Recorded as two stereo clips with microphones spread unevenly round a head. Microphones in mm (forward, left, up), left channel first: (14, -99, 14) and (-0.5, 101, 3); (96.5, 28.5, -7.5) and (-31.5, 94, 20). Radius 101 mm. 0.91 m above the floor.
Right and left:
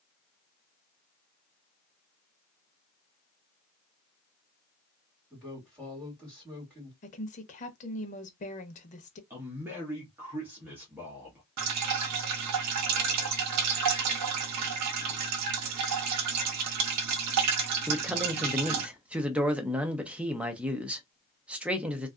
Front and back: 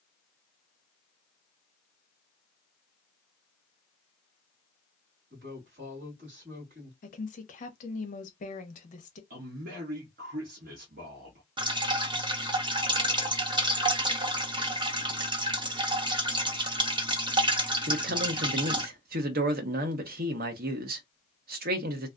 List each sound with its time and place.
5.3 s a woman speaking: straight behind, 1.6 m
7.0 s a woman speaking: 35° right, 0.7 m
9.3 s a man speaking: 170° left, 0.9 m
11.6 s dripping: 90° left, 0.6 m
17.9 s a man speaking: 175° left, 0.6 m